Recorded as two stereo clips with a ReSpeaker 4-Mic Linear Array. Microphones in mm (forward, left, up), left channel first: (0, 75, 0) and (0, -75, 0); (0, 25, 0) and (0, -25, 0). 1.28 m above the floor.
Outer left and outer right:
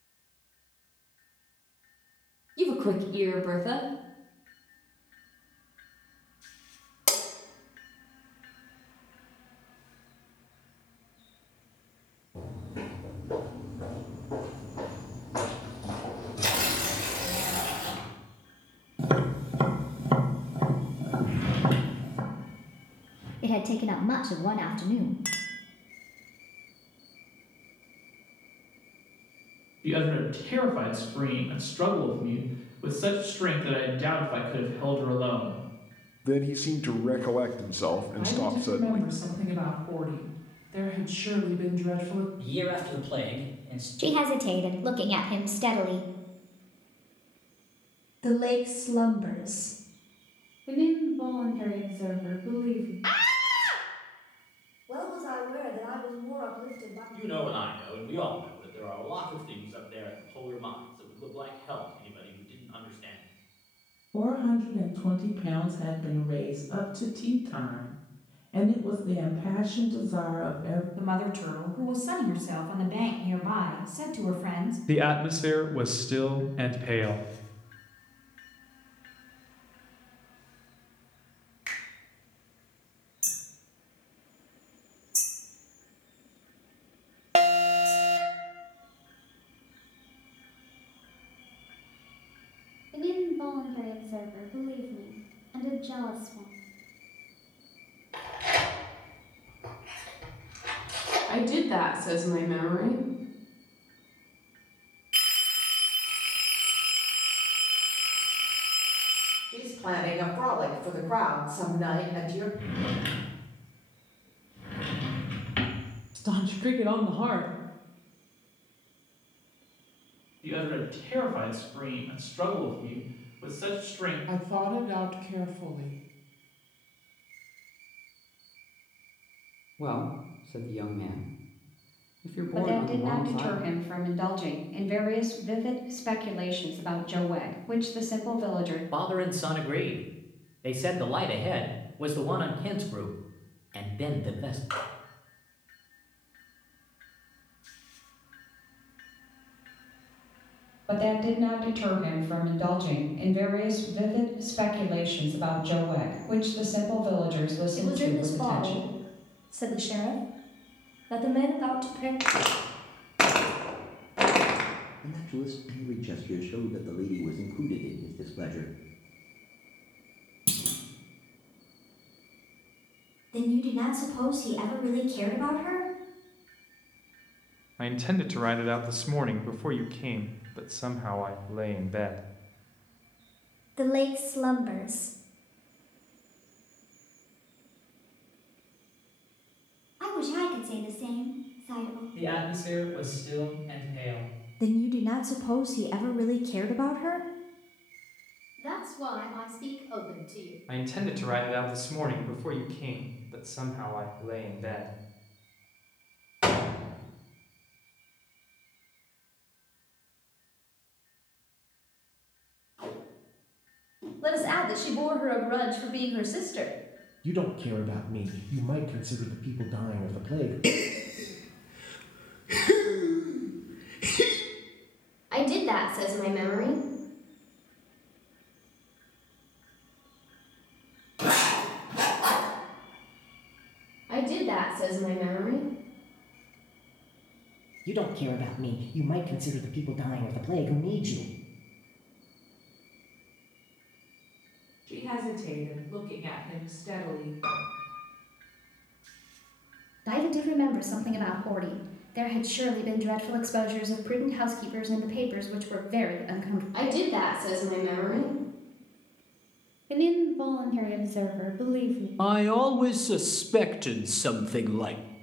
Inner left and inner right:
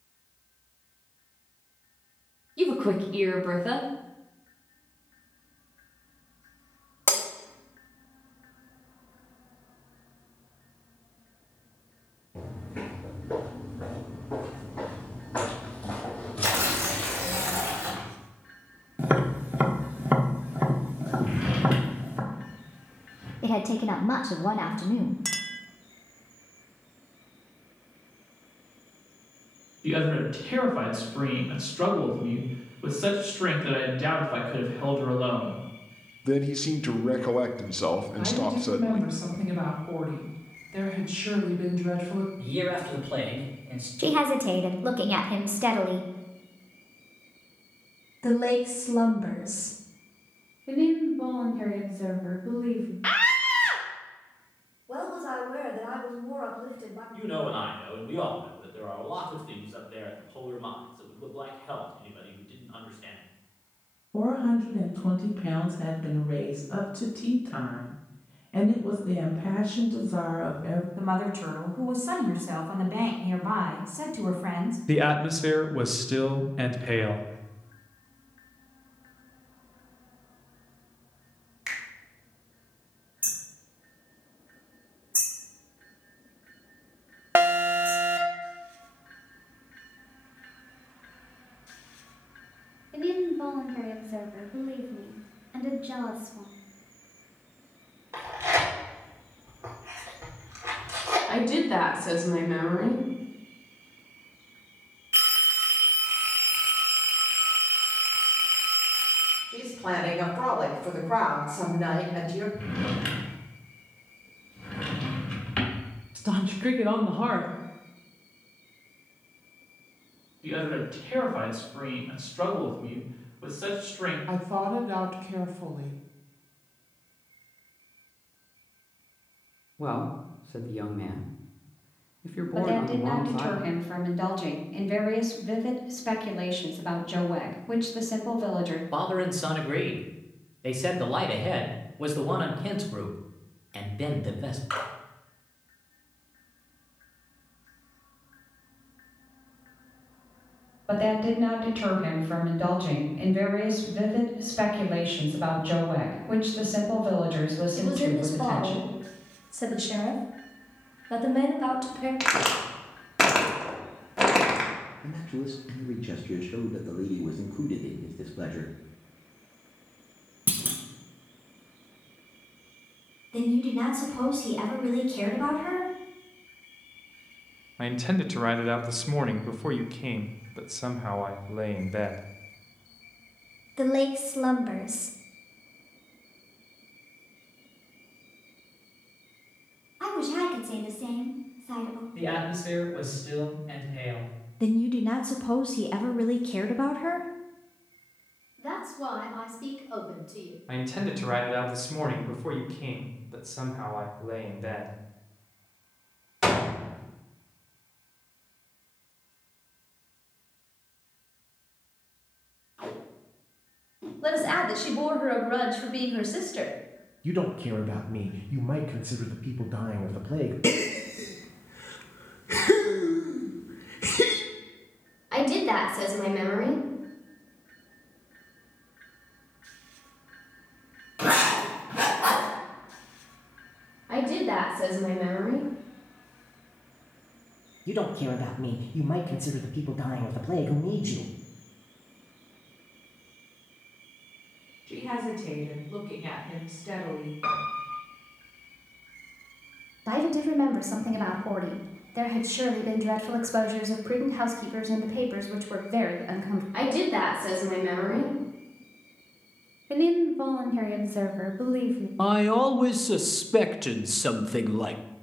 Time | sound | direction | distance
2.6 | a woman speaking | 20° right (ahead or behind) | 1.5 m
7.1 | breaking glass | 50° left (ahead or behind) | 1.1 m
12.3 | footsteps | 25° left (ahead or behind) | 3.5 m
16.4 | tearing paper | 60° right (ahead or behind) | 1.7 m
19.0 | tapping | 40° right (ahead or behind) | 1.0 m
21.2 | a drawer | 20° right (ahead or behind) | 1.9 m
23.4 | a woman speaking | 65° left (ahead or behind) | 0.5 m
25.2 | a clink | 10° left (ahead or behind) | 0.5 m
29.8 | a man speaking | 15° right (ahead or behind) | 2.5 m
36.2 | a man speaking | 10° left (ahead or behind) | 0.6 m
38.2 | a woman speaking | 15° right (ahead or behind) | 2.5 m
42.4 | a man speaking | 35° right (ahead or behind) | 2 m
44.0 | a woman speaking | 40° right (ahead or behind) | 0.9 m
48.2 | a woman speaking | 55° left (ahead or behind) | 0.9 m
50.7 | a woman speaking | centre (ahead or behind) | 2 m
53.0 | a scream | 25° left (ahead or behind) | 0.6 m
54.9 | a woman speaking | 20° right (ahead or behind) | 2.5 m
57.1 | a man speaking | 10° left (ahead or behind) | 3 m
64.1 | a woman speaking | 30° left (ahead or behind) | 1.3 m
71.0 | a woman speaking | 55° right (ahead or behind) | 1.5 m
74.9 | a man speaking | 5° right (ahead or behind) | 0.7 m
81.7 | a finger snap | 10° right (ahead or behind) | 2.5 m
83.2 | hammering | 40° right (ahead or behind) | 2.5 m
87.3 | an alarm | 45° right (ahead or behind) | 0.6 m
92.9 | a woman speaking | 30° right (ahead or behind) | 1.4 m
98.1 | tearing paper | 75° right (ahead or behind) | 1.6 m
101.3 | a woman speaking | 10° left (ahead or behind) | 1.9 m
105.1 | a phone ringing | 70° right (ahead or behind) | 0.7 m
109.5 | a woman speaking | 10° right (ahead or behind) | 2.5 m
112.5 | a drawer | 10° left (ahead or behind) | 2.0 m
116.2 | a woman speaking | 30° right (ahead or behind) | 0.7 m
120.4 | a man speaking | 15° right (ahead or behind) | 3.5 m
124.3 | a woman speaking | 65° right (ahead or behind) | 1.3 m
129.8 | a man speaking | 35° left (ahead or behind) | 1.1 m
132.6 | a woman speaking | 5° left (ahead or behind) | 1.6 m
138.9 | a man speaking | 10° right (ahead or behind) | 1.2 m
144.7 | a splash | centre (ahead or behind) | 4 m
150.9 | a woman speaking | 30° right (ahead or behind) | 4 m
157.8 | a woman speaking | 5° right (ahead or behind) | 1.9 m
162.2 | a crack | 5° right (ahead or behind) | 1.4 m
165.0 | a man speaking | 20° left (ahead or behind) | 0.7 m
170.5 | a clunk | 40° right (ahead or behind) | 0.7 m
173.3 | a woman speaking | 15° left (ahead or behind) | 4 m
177.8 | a man speaking | 5° right (ahead or behind) | 0.6 m
183.8 | a woman speaking | 15° right (ahead or behind) | 1.0 m
190.0 | a woman speaking | 5° right (ahead or behind) | 2.5 m
192.2 | a man speaking | 15° left (ahead or behind) | 3 m
194.6 | a woman speaking | 20° left (ahead or behind) | 0.5 m
198.6 | a woman speaking | 5° right (ahead or behind) | 3.5 m
200.7 | a man speaking | centre (ahead or behind) | 1.4 m
206.4 | a gunshot | 5° right (ahead or behind) | 2 m
212.8 | tape being pulled | 25° right (ahead or behind) | 3 m
214.2 | a woman speaking | 15° left (ahead or behind) | 1.6 m
217.2 | a man speaking | 35° right (ahead or behind) | 0.6 m
220.6 | a gasp | 65° left (ahead or behind) | 0.7 m
225.3 | a woman speaking | 5° right (ahead or behind) | 2 m
231.2 | writing | 35° right (ahead or behind) | 3.5 m
234.1 | a woman speaking | 35° right (ahead or behind) | 2 m
237.9 | a man speaking | 45° left (ahead or behind) | 0.7 m
244.9 | a woman speaking | 20° left (ahead or behind) | 3.5 m
247.4 | a piano | 30° right (ahead or behind) | 3 m
250.1 | a woman speaking | 75° right (ahead or behind) | 1.0 m
256.7 | a woman speaking | 30° right (ahead or behind) | 3 m
259.9 | a woman speaking | 50° right (ahead or behind) | 0.9 m
262.2 | a man speaking | 5° right (ahead or behind) | 0.6 m